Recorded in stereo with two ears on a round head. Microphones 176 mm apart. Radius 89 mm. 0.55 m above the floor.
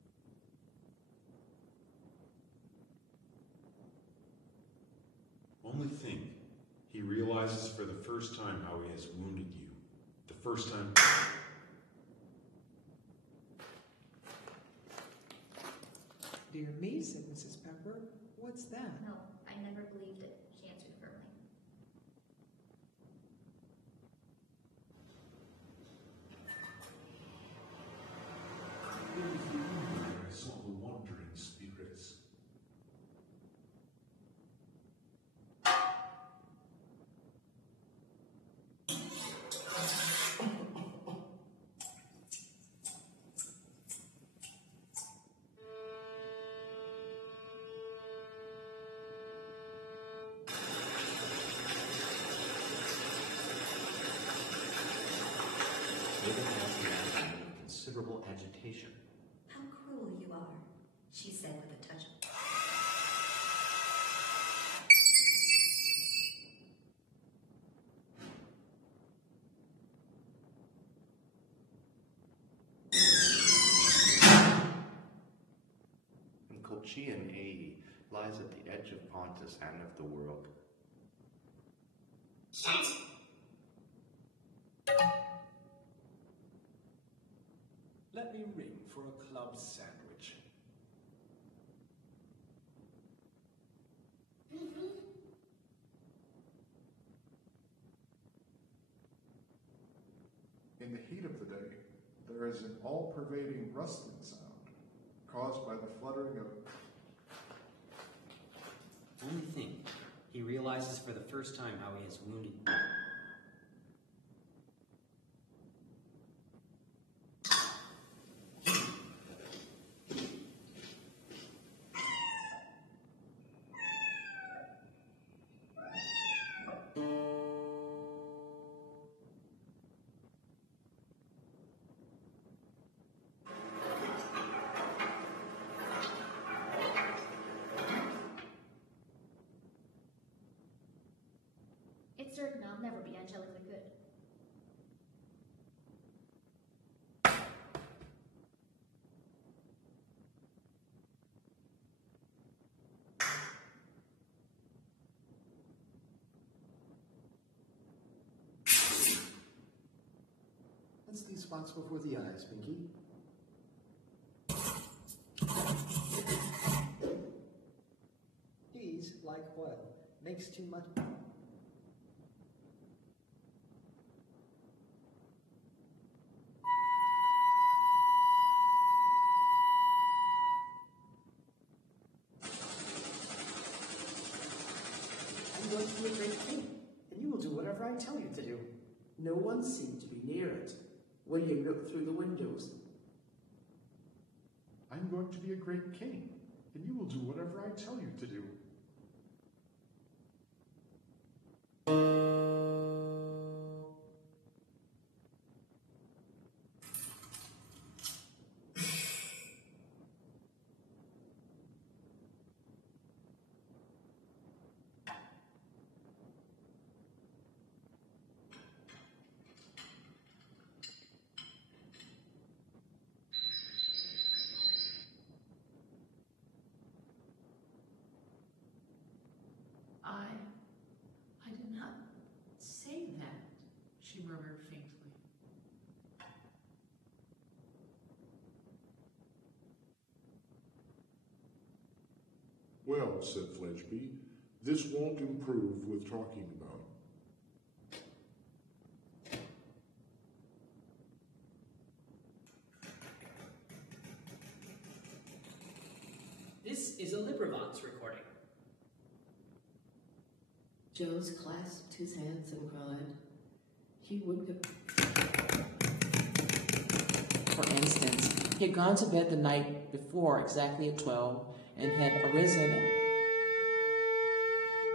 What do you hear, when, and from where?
5.6 s a man speaking: 30° left (ahead or behind), 1.3 m
11.0 s a clap: 70° right (ahead or behind), 1.8 m
13.6 s footsteps: 50° right (ahead or behind), 2 m; by 16.4 s 5° left (ahead or behind), 0.7 m
16.5 s a woman speaking: 35° left (ahead or behind), 0.9 m
19.0 s a woman speaking: 65° left (ahead or behind), 1.9 m
24.9 s a microwave: 20° right (ahead or behind), 3 m
29.1 s a man speaking: centre (ahead or behind), 2.5 m
35.6 s dishes clattering: 60° left (ahead or behind), 1.2 m
38.9 s a toilet flushing: 25° right (ahead or behind), 1.7 m
40.4 s a cough: 30° right (ahead or behind), 2 m
41.8 s dripping: 40° left (ahead or behind), 1.6 m
45.6 s a violin: 15° left (ahead or behind), 0.9 m
50.5 s boiling: 45° right (ahead or behind), 3 m
56.2 s a man speaking: 30° right (ahead or behind), 1.7 m
59.5 s a woman speaking: 55° left (ahead or behind), 2 m
62.2 s a hair dryer: 80° left, 1.0 m
64.9 s a chime: 75° right (ahead or behind), 1.3 m
68.1 s a whoosh: 50° right (ahead or behind), 4 m
72.9 s a door slam: 55° left (ahead or behind), 2.5 m
76.5 s a man speaking: 40° right (ahead or behind), 0.9 m
82.5 s a shout: 10° left (ahead or behind), 4 m
84.9 s an alarm: 55° left (ahead or behind), 1.2 m
88.1 s a man speaking: 30° right (ahead or behind), 0.9 m
94.5 s a child speaking: 45° right (ahead or behind), 2 m
100.8 s a man speaking: 15° right (ahead or behind), 0.9 m
106.7 s footsteps: 15° left (ahead or behind), 2.0 m; by 110.1 s 35° right (ahead or behind), 3.5 m
109.2 s a man speaking: 30° right (ahead or behind), 1.2 m
112.7 s a piano: 25° right (ahead or behind), 2 m
117.4 s chewing: 40° left (ahead or behind), 1.4 m
121.9 s a cat meowing: 65° left (ahead or behind), 1.4 m
127.0 s a guitar: 35° left (ahead or behind), 1.6 m
133.5 s dishes clattering: 55° right (ahead or behind), 3 m
138.4 s a cupboard door: 15° left (ahead or behind), 1.2 m
142.2 s a woman speaking: 30° right (ahead or behind), 1.1 m
147.2 s a door slam: 40° right (ahead or behind), 0.5 m
153.2 s a clap: 5° right (ahead or behind), 1.5 m
158.7 s tearing paper: 40° left (ahead or behind), 1.5 m
161.1 s a man speaking: 20° right (ahead or behind), 1.1 m
164.5 s writing: 25° right (ahead or behind), 0.5 m
167.0 s a whoosh: 20° right (ahead or behind), 3 m
168.7 s a man speaking: 30° left (ahead or behind), 0.9 m
171.0 s a thud: 50° right (ahead or behind), 1.3 m
176.6 s a flute: 10° left (ahead or behind), 0.9 m
182.4 s typing on a keyboard: 10° right (ahead or behind), 3 m
185.5 s a man speaking: 15° left (ahead or behind), 1.1 m
189.2 s a woman speaking: 20° left (ahead or behind), 1.2 m
194.9 s a man speaking: 5° left (ahead or behind), 0.8 m
201.9 s a guitar: 40° right (ahead or behind), 1.6 m
206.8 s keys jangling: 70° right (ahead or behind), 2.0 m
208.8 s breathing: 55° left (ahead or behind), 2.5 m
215.1 s tapping: 45° left (ahead or behind), 2.5 m
218.5 s a clink: 60° left (ahead or behind), 3 m
223.3 s a bird: 60° right (ahead or behind), 0.6 m
230.0 s a woman speaking: 65° right (ahead or behind), 3.5 m
236.2 s tapping: 55° right (ahead or behind), 3.5 m
242.9 s a man speaking: 15° right (ahead or behind), 1.0 m
247.9 s a microwave: 40° left (ahead or behind), 0.5 m
252.5 s a zipper: 10° left (ahead or behind), 3 m
256.6 s a man speaking: 45° right (ahead or behind), 1.6 m
260.9 s a woman speaking: 20° left (ahead or behind), 1.2 m
264.6 s a zipper: 50° left (ahead or behind), 0.5 m
267.6 s a woman speaking: 25° right (ahead or behind), 0.7 m
271.8 s a flute: 20° right (ahead or behind), 3.5 m